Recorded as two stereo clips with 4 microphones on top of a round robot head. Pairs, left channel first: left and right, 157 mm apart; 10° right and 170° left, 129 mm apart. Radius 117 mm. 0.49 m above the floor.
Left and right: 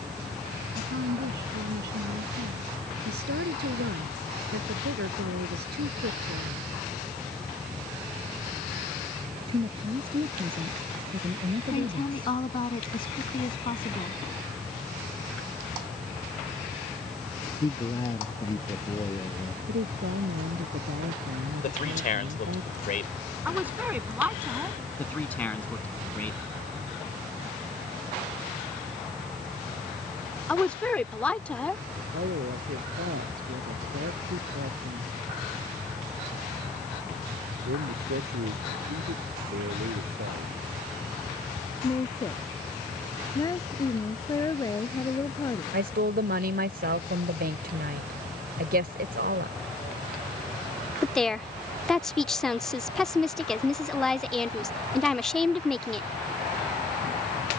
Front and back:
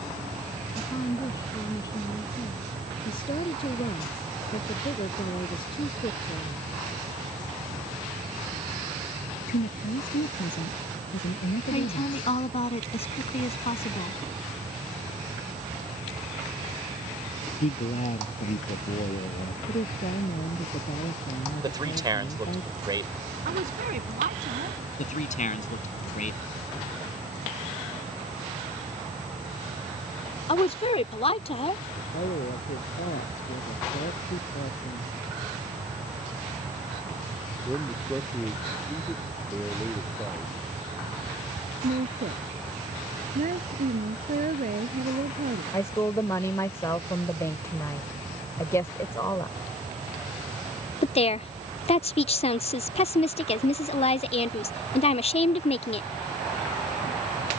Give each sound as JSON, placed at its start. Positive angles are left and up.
{"t": 0.8, "sound": "a woman speaking", "azimuth_deg": -75}
{"t": 3.0, "sound": "a woman speaking", "azimuth_deg": -70}
{"t": 9.5, "sound": "a woman speaking", "azimuth_deg": -30}
{"t": 11.7, "sound": "a woman speaking", "azimuth_deg": 30}
{"t": 17.6, "sound": "a man speaking", "azimuth_deg": 20}
{"t": 19.7, "sound": "a woman speaking", "azimuth_deg": -55}
{"t": 21.6, "sound": "a man speaking", "azimuth_deg": 115}
{"t": 23.4, "sound": "a woman speaking", "azimuth_deg": -170}
{"t": 25.0, "sound": "a man speaking", "azimuth_deg": 10}
{"t": 30.5, "sound": "a woman speaking", "azimuth_deg": 10}
{"t": 32.0, "sound": "a woman speaking", "azimuth_deg": -50}
{"t": 37.6, "sound": "a man speaking", "azimuth_deg": -105}
{"t": 41.8, "sound": "a woman speaking", "azimuth_deg": 155}
{"t": 45.7, "sound": "a woman speaking", "azimuth_deg": -80}
{"t": 51.0, "sound": "a woman speaking", "azimuth_deg": 5}